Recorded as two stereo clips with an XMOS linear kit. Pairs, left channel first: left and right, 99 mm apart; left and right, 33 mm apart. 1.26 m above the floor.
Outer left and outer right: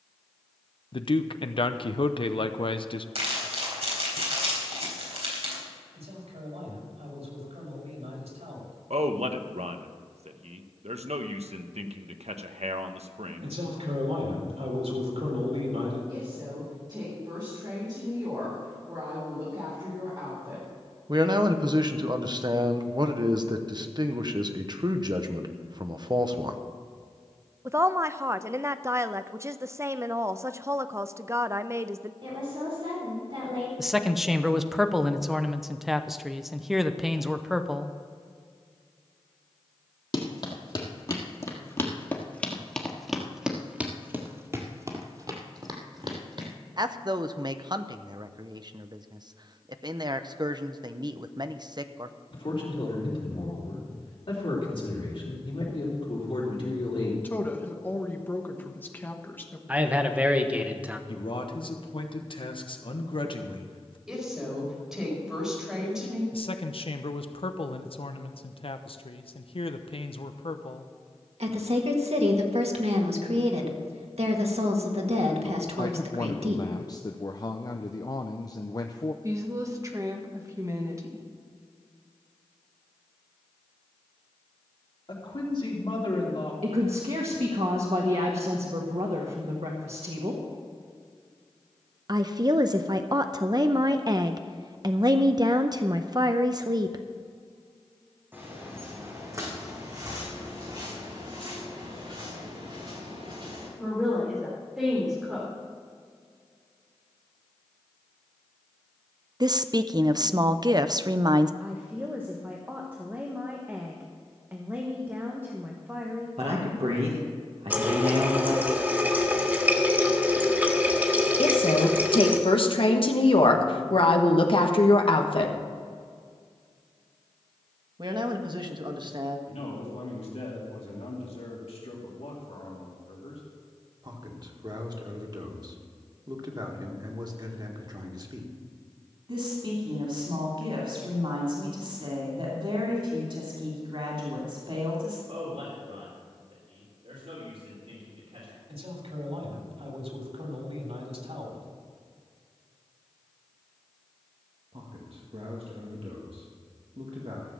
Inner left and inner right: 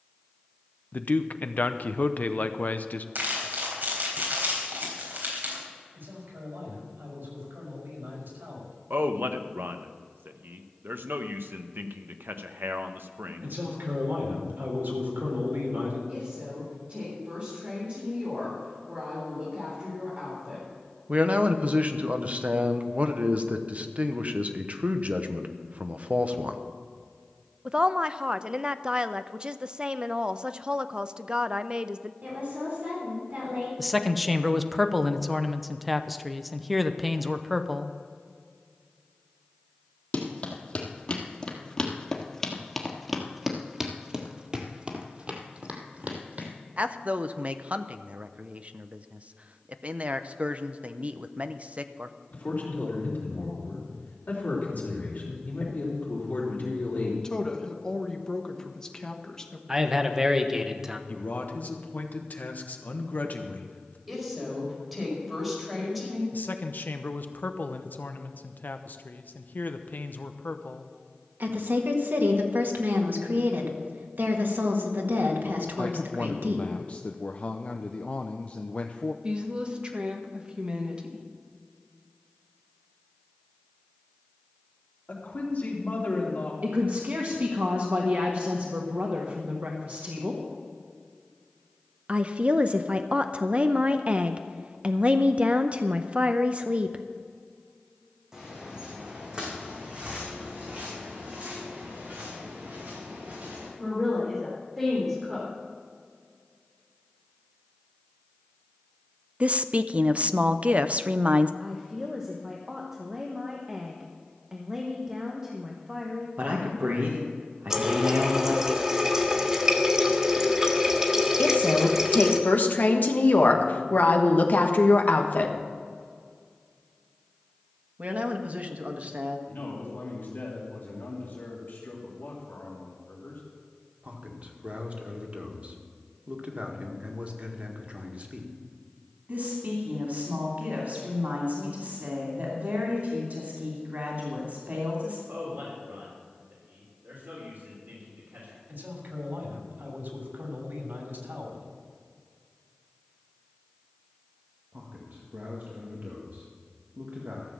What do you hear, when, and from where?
0.9 s a man speaking: 55° left (ahead or behind), 0.7 m
3.1 s crumpling: 70° right (ahead or behind), 3.5 m
5.9 s a man speaking: 90° right, 5 m
8.9 s a man speaking: 85° right, 1.0 m
13.4 s a man speaking: 75° right (ahead or behind), 4 m
16.1 s a woman speaking: 40° right (ahead or behind), 4 m
21.1 s a man speaking: 40° right (ahead or behind), 0.9 m
27.6 s a woman speaking: 25° right (ahead or behind), 0.5 m
32.2 s a woman speaking: 50° right (ahead or behind), 4 m
33.8 s a man speaking: 5° right (ahead or behind), 0.7 m
40.1 s running footsteps: 45° left (ahead or behind), 2.5 m; by 46.5 s 50° right (ahead or behind), 2.5 m
46.8 s a man speaking: 40° right (ahead or behind), 0.7 m
52.3 s a man speaking: 50° left (ahead or behind), 3.5 m
57.2 s a woman speaking: 15° left (ahead or behind), 1.3 m
59.7 s a man speaking: 15° right (ahead or behind), 1.0 m
61.1 s a man speaking: 50° left (ahead or behind), 1.3 m
64.1 s a woman speaking: 5° right (ahead or behind), 5 m
66.3 s a man speaking: 60° left (ahead or behind), 0.9 m
71.4 s a woman speaking: 75° right (ahead or behind), 1.9 m
75.8 s a man speaking: 35° left (ahead or behind), 0.6 m
79.2 s a woman speaking: 30° right (ahead or behind), 1.7 m
85.1 s a woman speaking: 50° left (ahead or behind), 3.5 m
86.6 s a woman speaking: 70° right (ahead or behind), 1.6 m
92.1 s a woman speaking: 40° right (ahead or behind), 0.6 m
98.3 s footsteps: 20° right (ahead or behind), 4.5 m; by 103.7 s 55° right (ahead or behind), 8.5 m
103.8 s a woman speaking: 5° right (ahead or behind), 3.5 m
109.4 s a woman speaking: 40° right (ahead or behind), 0.5 m
111.6 s a woman speaking: 20° right (ahead or behind), 1.3 m
116.4 s a man speaking: 70° right (ahead or behind), 1.7 m
117.7 s a running tap: 15° right (ahead or behind), 1.5 m
121.4 s a woman speaking: 55° left (ahead or behind), 1.3 m
128.0 s a man speaking: 45° right (ahead or behind), 1.3 m
129.5 s a man speaking: 70° left (ahead or behind), 3 m
134.0 s a man speaking: 40° right (ahead or behind), 1.8 m
139.3 s a woman speaking: 55° right (ahead or behind), 2.5 m
145.3 s a man speaking: 90° right, 3.5 m
148.7 s a man speaking: 70° right (ahead or behind), 3.5 m
154.7 s a man speaking: 65° right (ahead or behind), 1.8 m